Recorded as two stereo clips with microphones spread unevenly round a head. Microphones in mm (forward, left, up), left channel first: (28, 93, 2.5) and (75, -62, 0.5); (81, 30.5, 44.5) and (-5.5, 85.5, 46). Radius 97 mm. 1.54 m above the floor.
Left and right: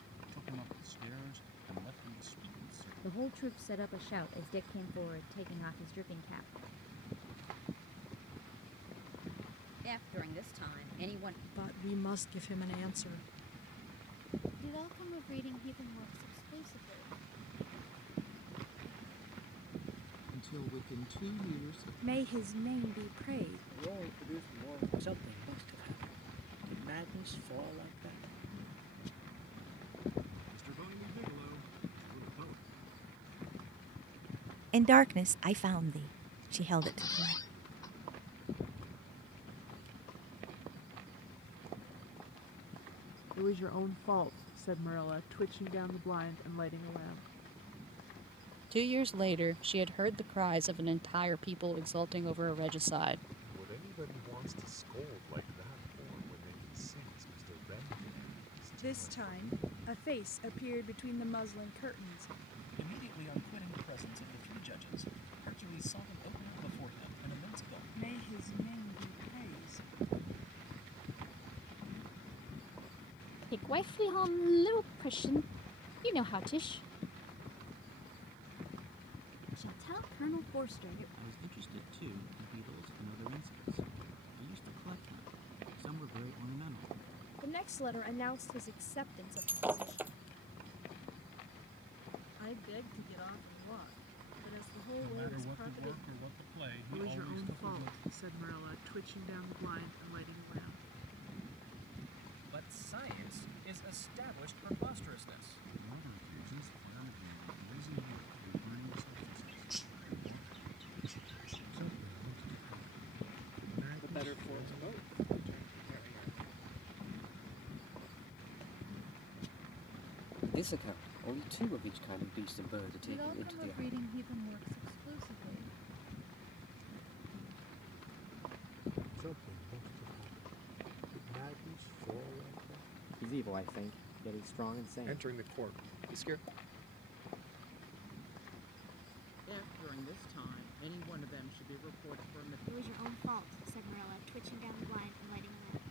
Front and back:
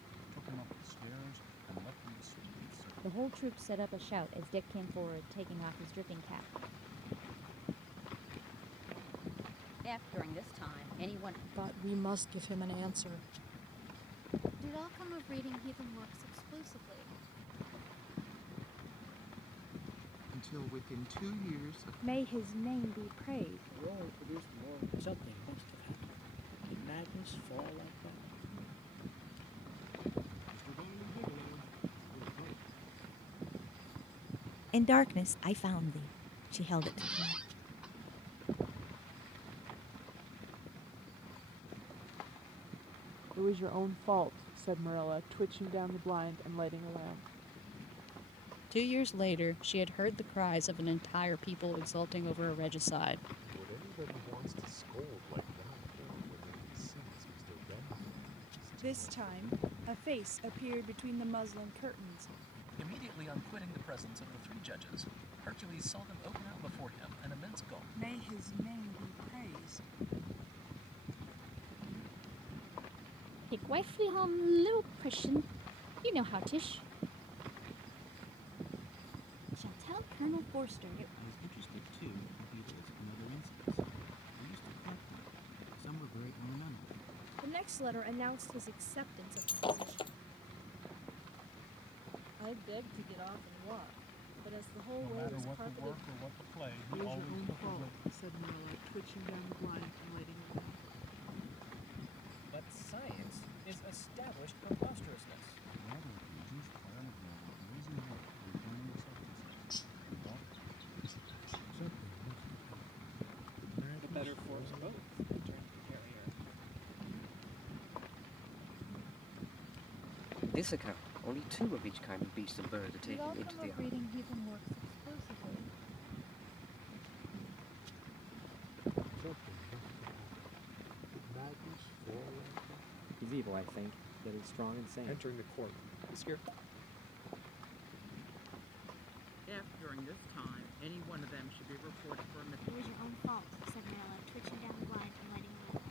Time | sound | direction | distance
0.2 | a man speaking | 145° right | ?
3.0 | a woman speaking | 140° left | ?
9.8 | a woman speaking | 125° right | ?
11.4 | a woman speaking | 100° left | ?
14.6 | a woman speaking | 60° left | ?
20.3 | a woman speaking | 50° left | ?
22.0 | a woman speaking | 115° right | ?
23.7 | a man speaking | 170° right | ?
25.0 | a man speaking | 50° right | ?
30.5 | a man speaking | 70° right | ?
34.7 | a woman speaking | 35° right | ?
36.8 | a squeak | 85° left | ?
43.4 | a woman speaking | 115° left | ?
48.7 | a woman speaking | 15° right | ?
53.4 | a man speaking | 145° right | ?
58.8 | a woman speaking | 150° left | ?
62.8 | a man speaking | 65° left | ?
68.0 | a woman speaking | 65° left | ?
73.5 | a woman speaking | 160° left | ?
79.6 | a woman speaking | 145° left | ?
81.2 | a man speaking | 20° right | ?
87.4 | a woman speaking | 165° left | ?
89.4 | breaking glass | 5° left | ?
92.4 | a woman speaking | 110° left | ?
95.0 | a man speaking | 115° right | ?
96.9 | a woman speaking | 75° right | ?
102.5 | a man speaking | 65° right | ?
105.8 | a man speaking | 100° right | ?
109.5 | a bird | 15° left | ?
111.7 | a man speaking | 60° right | ?
114.0 | a woman speaking | 160° left | ?
120.5 | a man speaking | 50° left | ?
123.0 | a woman speaking | 125° right | ?
129.2 | a man speaking | 150° right | ?
133.2 | a man speaking | 165° left | ?
135.1 | a man speaking | 45° right | ?
136.5 | a pop | 170° left | ?
139.5 | a woman speaking | 45° left | ?
142.7 | a woman speaking | 30° right | ?